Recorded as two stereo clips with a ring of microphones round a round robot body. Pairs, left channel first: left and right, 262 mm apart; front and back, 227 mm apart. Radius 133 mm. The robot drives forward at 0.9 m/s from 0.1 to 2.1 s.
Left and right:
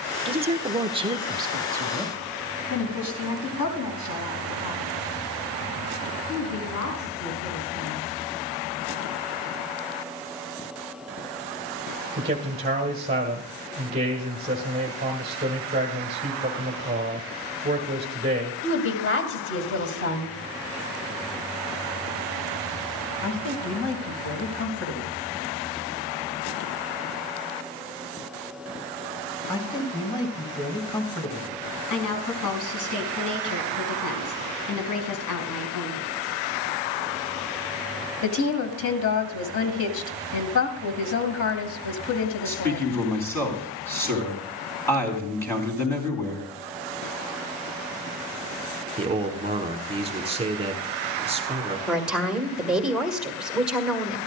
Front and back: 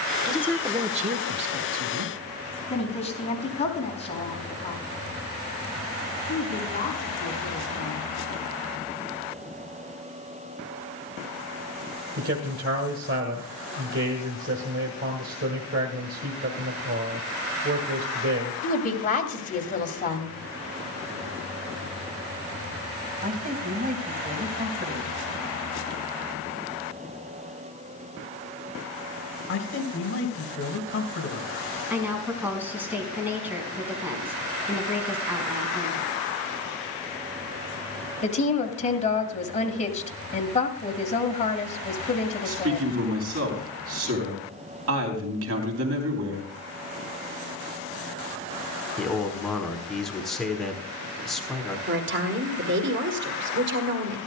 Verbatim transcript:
This is not the Lord Cheerful's fault, Mother. Then he fished the empty coconut shell out of the pot. Two big boxes were full of stones. He kept entirely silent and gazed incessantly upon the stony fragments heaped up in the floor, worthless today. He would be glad to see his little son. I think we might be very comfortable. I think we might be fairly comfortable. I now propose to state the nature of the defense in the briefest outline only. The team of ten dogs was unhitched, and Buck, with his own harness, was put into the sled. Speaking for myself, sir, I've encountered them everywhere. The old monarchies would say that, despite our... For a time, the baby oysters, which are known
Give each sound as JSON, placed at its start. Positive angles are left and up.
{"t": 0.2, "sound": "a woman speaking", "azimuth_deg": -45, "distance_m": 0.8}
{"t": 2.7, "sound": "a woman speaking", "azimuth_deg": 60, "distance_m": 4.0}
{"t": 6.3, "sound": "a woman speaking", "azimuth_deg": 50, "distance_m": 3.5}
{"t": 12.2, "sound": "a man speaking", "azimuth_deg": -155, "distance_m": 1.5}
{"t": 18.6, "sound": "a woman speaking", "azimuth_deg": 50, "distance_m": 2.5}
{"t": 23.2, "sound": "a man speaking", "azimuth_deg": 130, "distance_m": 3.5}
{"t": 29.5, "sound": "a man speaking", "azimuth_deg": 20, "distance_m": 2.5}
{"t": 31.9, "sound": "a woman speaking", "azimuth_deg": 100, "distance_m": 3.5}
{"t": 38.2, "sound": "a woman speaking", "azimuth_deg": 55, "distance_m": 2.0}
{"t": 42.5, "sound": "a man speaking", "azimuth_deg": 170, "distance_m": 3.5}
{"t": 49.0, "sound": "a man speaking", "azimuth_deg": -85, "distance_m": 1.4}
{"t": 51.9, "sound": "a woman speaking", "azimuth_deg": -175, "distance_m": 1.9}